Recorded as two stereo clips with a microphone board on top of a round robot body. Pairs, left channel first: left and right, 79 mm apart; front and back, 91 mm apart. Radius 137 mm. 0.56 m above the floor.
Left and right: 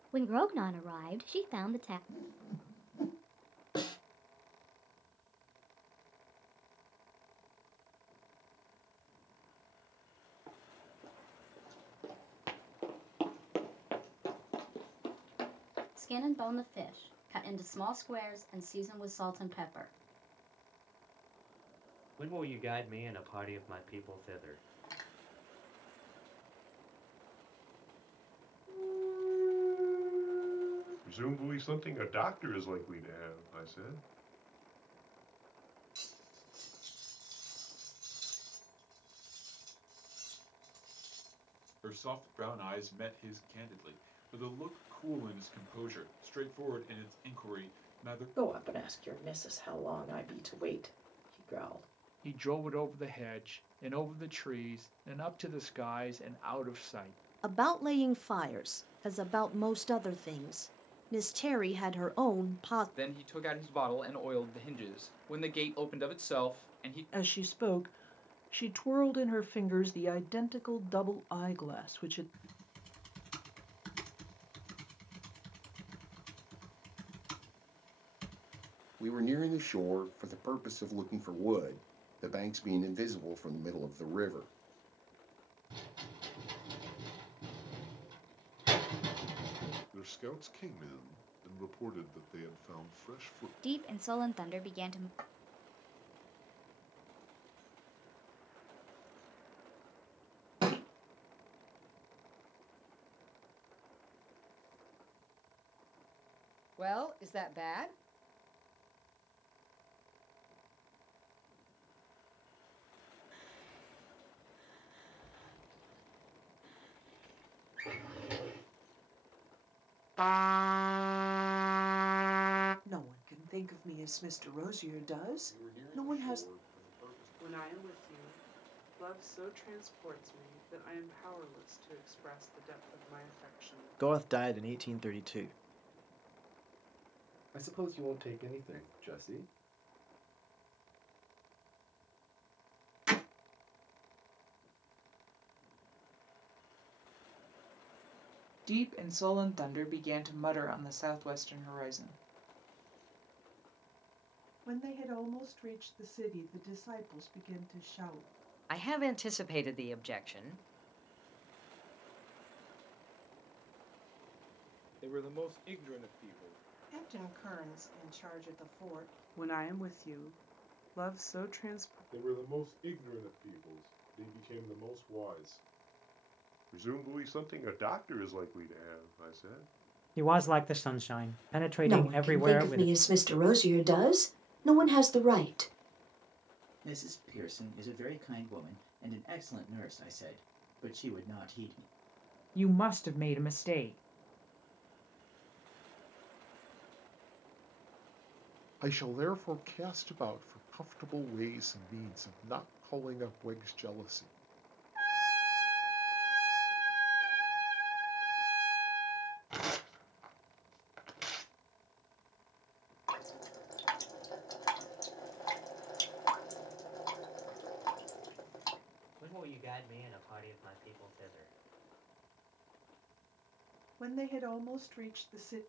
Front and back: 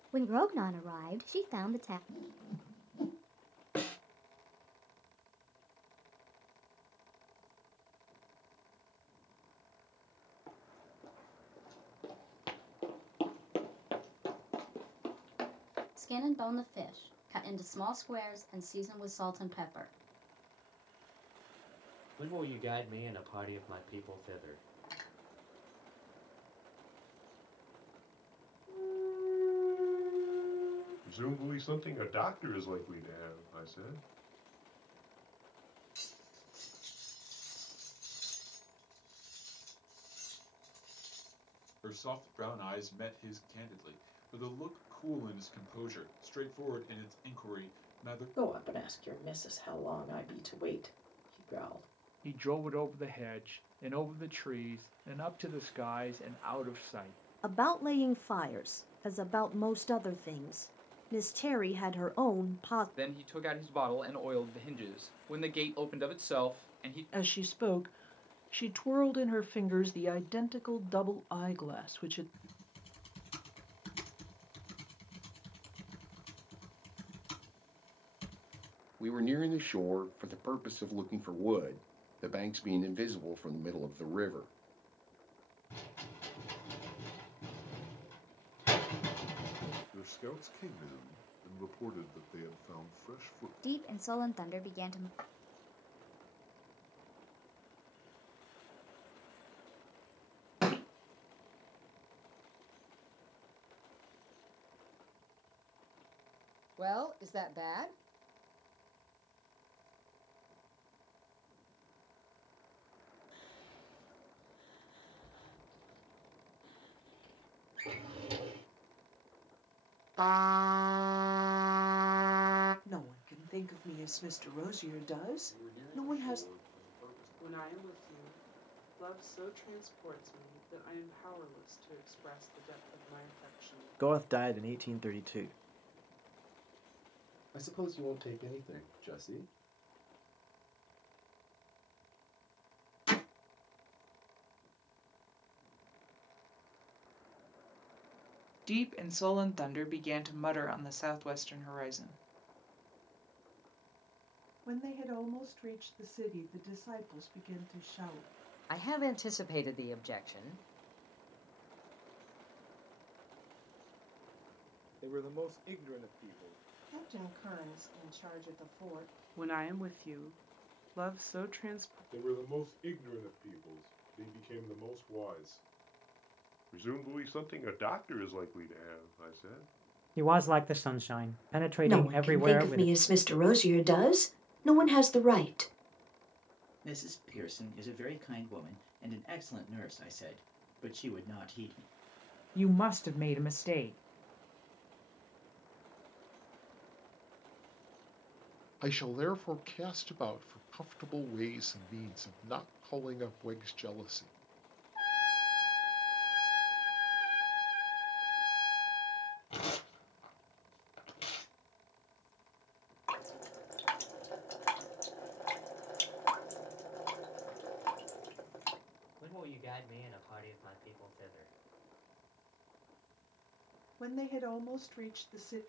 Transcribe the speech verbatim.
When Grognon arrived, she found the town. Skin and bone the fish, cut into small squares and season with salt and pepper. When will you guide me and a party of my people thither? Presumably something a doctor is likely to have, I said. Her soft brown eyes met his candidly, with a look cool in its composure, straightforward in its inquiry, neither— Go up and ask your missus how long I be to wait, he growled. He drove it over the hedge, and over the trees, and up to the skies, and out of sight. About laying fires, as about most other things, Miss Terry had her own pot. Then he took out his bottle and oiled the hinges, when the gate opened of itself, and he— As she spoke, she twirled in her fingers the identical double eyeglass which had— We were nearing the shore for the purpose of looking for wood, the banks being invisible from the middle of the river. Their scouts came in and reported that they had found fresh foot. Deep and sullen thunder began to move. Well, is that bad? No one can think of me as Mister Rosier does. No one has... When I am with you, love so transports me that I am powerless to express the depth of my affection. Goethe died in eighteen thirty-two. I suppose you won't take anything, Jessie. Deep and sullen thunder began to mutter on the southwestern horizon. When they had almost reached the city, the disciples began to shout. I have anticipated the objection. They were the most ignorant of people. Captain Kearns, in charge at the fort. When I am with you, love so transport. They were the most ignorant of peoples. They became the most wise. Presumably something a doctor is likely to have, I said. He was like the sunshine, penetrating no one everywhere. Can think of with me as Mister Rosier does. No one has the right. Missus Pearson is a very kind woman and an excellent nurse, I said, but she would not heed me. You must have made a mistake. I shall therefore cast about for comfortable ways and means of not calling up Wegg's jealousy. When will you guide me and a party of my people thither? When they had almost reached the city.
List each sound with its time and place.
0.1 s a woman speaking: 145° right, 0.7 m
2.1 s a whoosh: 40° left, 0.6 m
3.8 s a snare drum: 75° left, 1.4 m
10.5 s running footsteps: 55° right, 2 m; by 15.9 s 90° left, 1.3 m
16.0 s a woman speaking: 140° right, 1.6 m
22.2 s a man speaking: 155° right, 1.3 m
24.8 s cutlery clinking: 45° left, 1.1 m
28.7 s a clunk: 65° right, 2 m
31.1 s a man speaking: 15° left, 1.9 m
36.0 s cutlery clinking: 60° right, 2 m
41.8 s a man speaking: 35° right, 1.8 m
48.4 s a woman speaking: 10° right, 2.5 m
52.2 s a man speaking: 160° right, 1.0 m
57.4 s a woman speaking: 10° right, 0.6 m
63.0 s a man speaking: 135° left, 1.0 m
67.1 s a woman speaking: 55° left, 0.7 m
72.3 s typing on a keyboard: 10° left, 1.6 m
79.0 s a man speaking: 115° right, 1.0 m
85.7 s a rattle: 65° right, 2.5 m
89.9 s a man speaking: 5° left, 1.4 m
93.6 s a woman speaking: 20° right, 0.6 m
95.2 s footsteps: 50° right, 1.8 m
100.6 s a thud: 95° right, 0.6 m
106.8 s a woman speaking: 165° right, 0.8 m
113.3 s whispering: 15° right, 2.5 m
117.8 s a drawer: 165° right, 1.2 m
120.2 s a trumpet: 165° left, 0.6 m
122.8 s a woman speaking: 50° right, 1.6 m
125.5 s a man speaking: 50° right, 2.5 m
127.4 s a woman speaking: 15° right, 2.5 m
134.0 s a man speaking: 165° right, 0.6 m
137.5 s a man speaking: 30° right, 1.6 m
143.1 s hammering: 10° right, 1.3 m
148.7 s a woman speaking: 85° right, 1.3 m
154.7 s a woman speaking: 125° right, 1.5 m
158.7 s a man speaking: 5° left, 0.7 m
165.0 s a man speaking: 160° right, 0.9 m
166.9 s a woman speaking: 175° left, 1.4 m
169.4 s a woman speaking: 120° left, 0.7 m
172.1 s a man speaking: 85° right, 1.9 m
176.7 s a man speaking: 65° right, 1.0 m
180.2 s a man speaking: 145° left, 0.6 m
181.8 s a woman speaking: 75° right, 1.8 m
186.8 s a man speaking: 80° right, 1.5 m
192.6 s a woman speaking: 45° left, 0.7 m
198.8 s a man speaking: 70° right, 0.9 m
204.9 s a trumpet: 35° right, 1.4 m
209.5 s tearing paper: 5° right, 0.6 m
213.1 s dripping: 60° left, 1.3 m
219.2 s a man speaking: 40° right, 2 m
224.0 s a woman speaking: 40° right, 2 m